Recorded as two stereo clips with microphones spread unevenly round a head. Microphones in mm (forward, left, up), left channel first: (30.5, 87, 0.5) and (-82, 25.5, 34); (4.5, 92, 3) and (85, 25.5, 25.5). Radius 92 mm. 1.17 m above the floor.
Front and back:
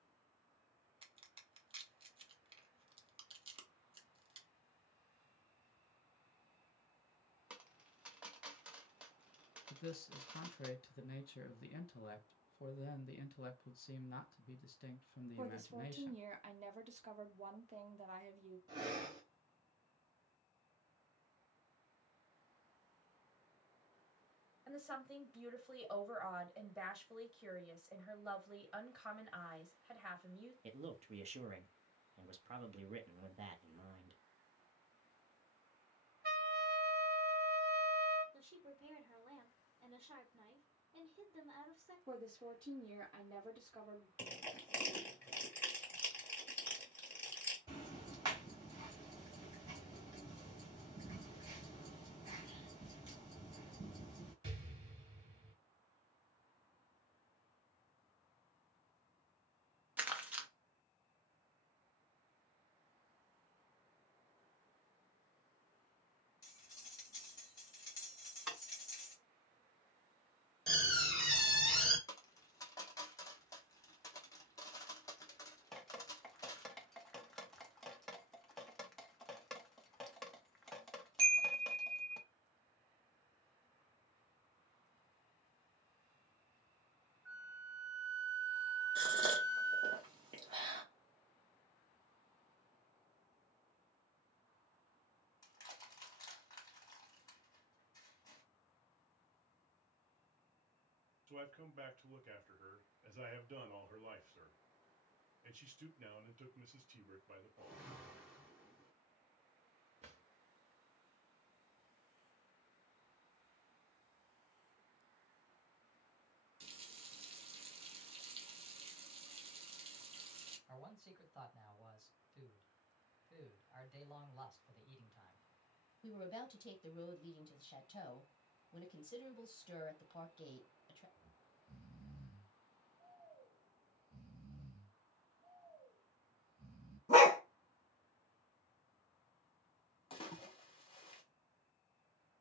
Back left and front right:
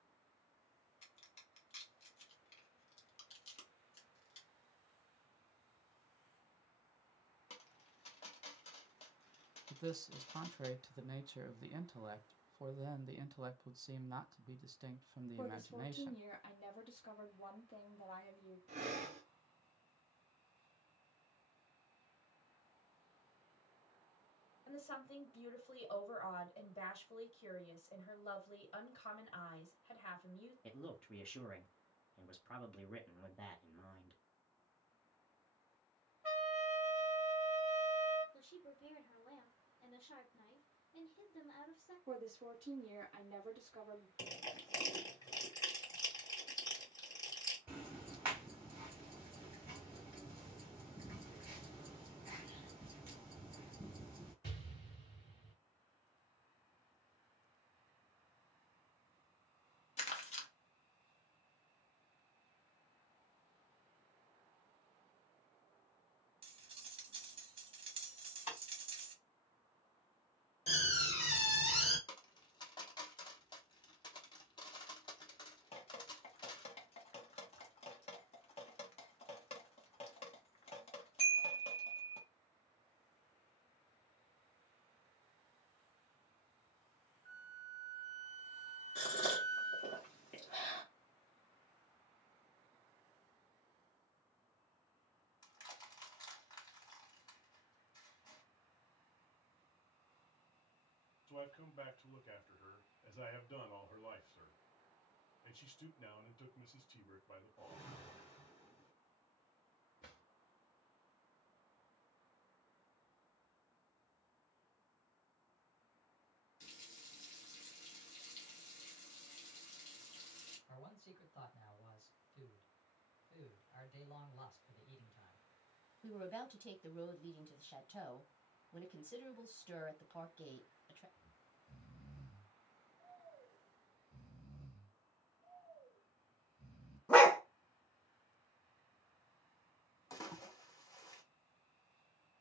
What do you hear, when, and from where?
1.0 s a crack: 160° left, 0.7 m
7.5 s a dropped coin: 145° left, 0.6 m
9.7 s a man speaking: 15° left, 0.6 m
15.4 s a woman speaking: 170° left, 0.8 m
18.7 s breathing: 80° right, 0.5 m
24.7 s a woman speaking: 120° left, 1.6 m
30.6 s a man speaking: 160° right, 0.7 m
36.2 s a trumpet: 125° right, 0.6 m
38.3 s a woman speaking: 160° left, 1.0 m
42.1 s a woman speaking: 85° right, 0.7 m
44.2 s crushing: 100° left, 1.4 m
47.7 s ticking: 105° right, 0.9 m
54.4 s an explosion: 150° right, 1.4 m
60.0 s crumpling: 145° left, 0.7 m
66.4 s cutlery clinking: 50° right, 0.7 m
68.5 s breaking glass: 125° left, 1.7 m
70.7 s a door slam: 120° left, 1.6 m
72.1 s a dropped coin: 100° left, 0.8 m
75.7 s dripping: 130° left, 0.7 m
81.2 s a chime: 165° right, 0.9 m
87.2 s a flute: 120° left, 1.7 m
89.0 s a gasp: straight behind, 1.0 m
95.4 s crushing: 95° left, 1.3 m
101.3 s a man speaking: 175° right, 1.1 m
107.6 s a whoosh: 125° left, 1.6 m
110.0 s a drawer: straight behind, 1.0 m
116.6 s a running tap: 170° left, 0.6 m
120.7 s a man speaking: 120° left, 1.6 m
126.0 s a woman speaking: 70° left, 1.4 m
131.2 s snoring: 115° right, 1.2 m
137.1 s a dog barking: 60° left, 1.5 m
140.1 s a splash: 80° left, 0.9 m